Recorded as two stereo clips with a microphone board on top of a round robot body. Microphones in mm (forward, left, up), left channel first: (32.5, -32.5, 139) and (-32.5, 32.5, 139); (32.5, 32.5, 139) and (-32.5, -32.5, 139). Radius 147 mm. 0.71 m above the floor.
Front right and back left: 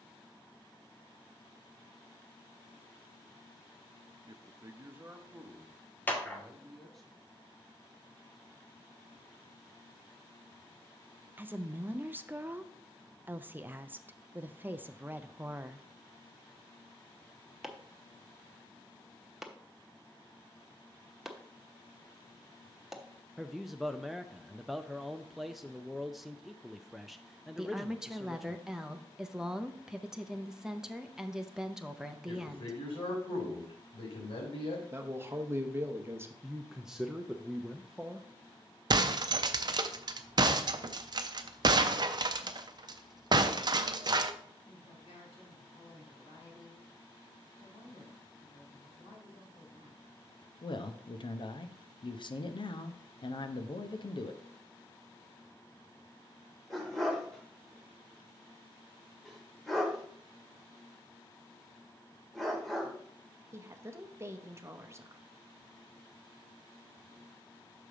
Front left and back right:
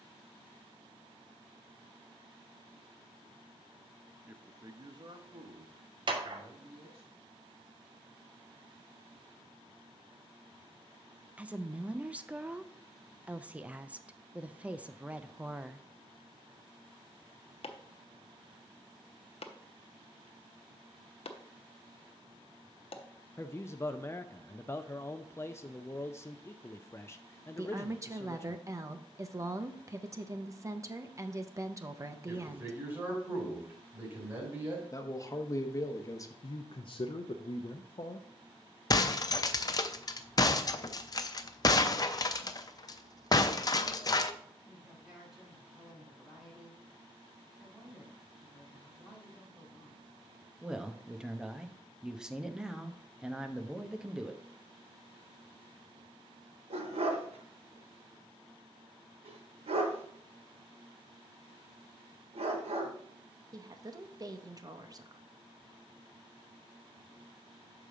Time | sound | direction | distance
4.2 | a man speaking | 155° left | 0.9 m
6.1 | a clap | 115° right | 1.3 m
11.4 | a woman speaking | 170° left | 0.6 m
17.6 | chopping | 50° left | 0.8 m
23.4 | a man speaking | 50° left | 0.6 m
27.6 | a woman speaking | 145° right | 0.8 m
32.2 | a man speaking | 65° right | 3 m
34.9 | a man speaking | 80° left | 1.1 m
36.4 | a man speaking | 50° left | 0.7 m
38.9 | breaking glass | 95° left | 0.6 m
44.7 | a woman speaking | 50° right | 4 m
50.6 | a man speaking | 55° right | 0.9 m
56.7 | a dog barking | 135° right | 1.2 m
63.5 | a woman speaking | 170° right | 0.9 m